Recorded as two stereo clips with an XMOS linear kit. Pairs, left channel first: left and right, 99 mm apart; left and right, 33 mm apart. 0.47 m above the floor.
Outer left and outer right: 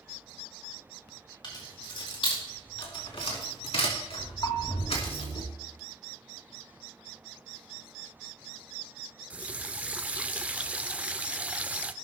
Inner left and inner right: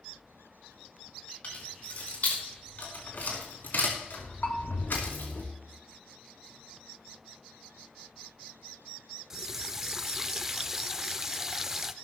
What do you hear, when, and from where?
1.4 s keys jangling: 50° left (ahead or behind), 3.5 m; by 5.4 s 80° left, 4 m
4.4 s a bell: 45° left (ahead or behind), 1.7 m
9.3 s a running tap: 15° right (ahead or behind), 0.6 m